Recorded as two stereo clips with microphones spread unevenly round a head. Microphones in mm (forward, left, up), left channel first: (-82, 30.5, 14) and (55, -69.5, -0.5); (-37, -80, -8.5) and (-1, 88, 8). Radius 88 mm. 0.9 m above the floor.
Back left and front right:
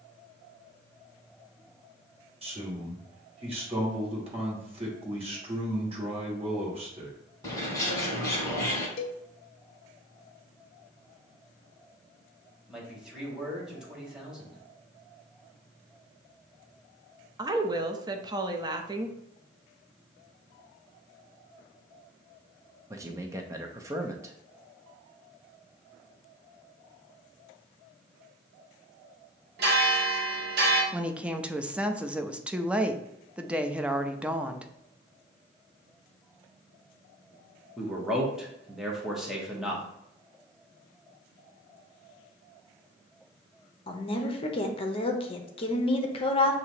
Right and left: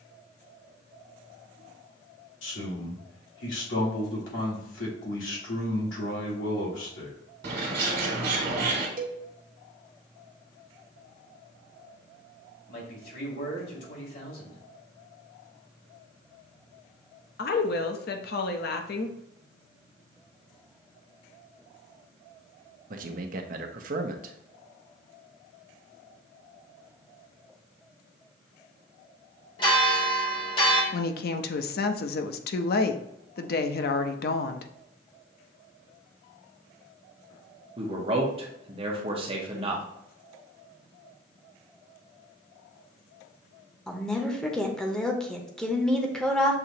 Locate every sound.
2.4 s a man speaking: 90° right, 2 m
7.4 s a bird: 75° left, 1.4 m
9.0 s a cowbell: 110° left, 0.7 m
12.7 s a man speaking: 120° right, 2 m
17.4 s a woman speaking: 95° right, 0.7 m
22.9 s a man speaking: 35° left, 0.6 m
29.6 s a bell: 45° right, 1.7 m
30.9 s a woman speaking: 115° right, 0.5 m
37.8 s a man speaking: 40° left, 1.0 m
43.9 s a woman speaking: straight behind, 0.8 m